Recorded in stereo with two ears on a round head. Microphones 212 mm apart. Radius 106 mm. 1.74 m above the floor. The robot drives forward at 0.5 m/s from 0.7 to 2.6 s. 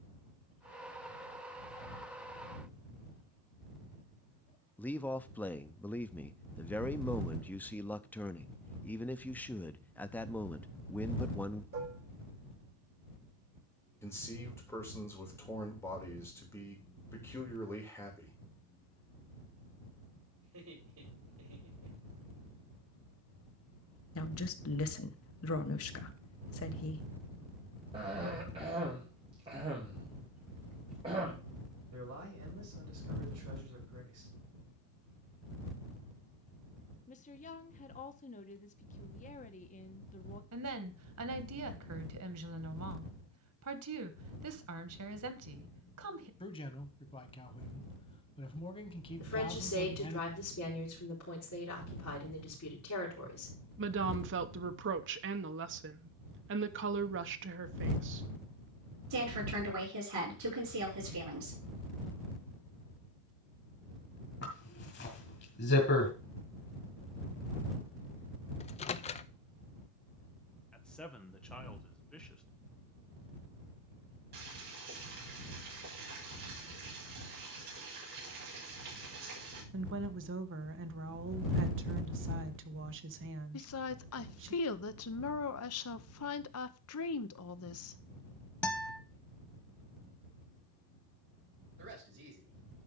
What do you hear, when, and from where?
4.8 s a man speaking: 5° left (ahead or behind), 0.6 m
11.7 s dishes clattering: 45° right (ahead or behind), 5.5 m
14.0 s a man speaking: 10° left (ahead or behind), 3.5 m
20.4 s laughter: 65° right (ahead or behind), 6 m
24.1 s a woman speaking: 60° left (ahead or behind), 1.2 m
27.9 s a cough: 25° right (ahead or behind), 3 m
31.9 s a man speaking: 70° right (ahead or behind), 5.5 m
37.1 s a woman speaking: 30° left (ahead or behind), 1.0 m
40.5 s a woman speaking: 70° right (ahead or behind), 1.6 m
46.4 s a man speaking: 20° left (ahead or behind), 1.3 m
49.2 s a woman speaking: 65° left (ahead or behind), 4.5 m
53.8 s a woman speaking: 55° right (ahead or behind), 0.8 m
59.1 s a woman speaking: 75° right (ahead or behind), 6 m
64.4 s a zipper: 45° left (ahead or behind), 3 m
68.6 s a microwave: 25° left (ahead or behind), 0.5 m
70.7 s a man speaking: 5° left (ahead or behind), 1.4 m
74.3 s boiling: 45° right (ahead or behind), 5 m
79.7 s a woman speaking: 55° right (ahead or behind), 1.2 m
83.5 s a woman speaking: 65° left (ahead or behind), 0.9 m
88.6 s a guitar: 5° left (ahead or behind), 1.1 m
91.8 s a man speaking: 50° right (ahead or behind), 6.5 m